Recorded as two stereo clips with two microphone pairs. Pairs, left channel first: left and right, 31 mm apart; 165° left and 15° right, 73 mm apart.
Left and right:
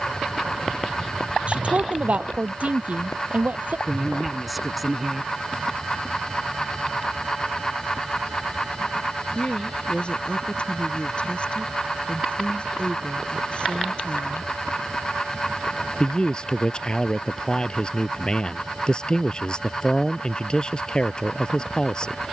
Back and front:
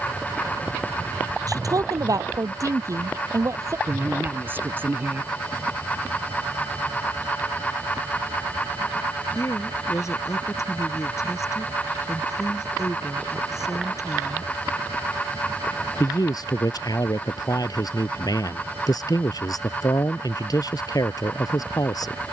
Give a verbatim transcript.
She told him about poor Dinky and what so there are no manuscripts in here. Here was an opportunity to test it and please Abel at the same time. The use to which Alaric applied his new command distinguishes the firm and judicious character of his policy.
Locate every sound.
1.5 s a woman speaking: 45° right; by 3.8 s 60° right
3.9 s a man speaking: 5° right
9.3 s a woman speaking: 135° left
16.0 s a man speaking: 150° left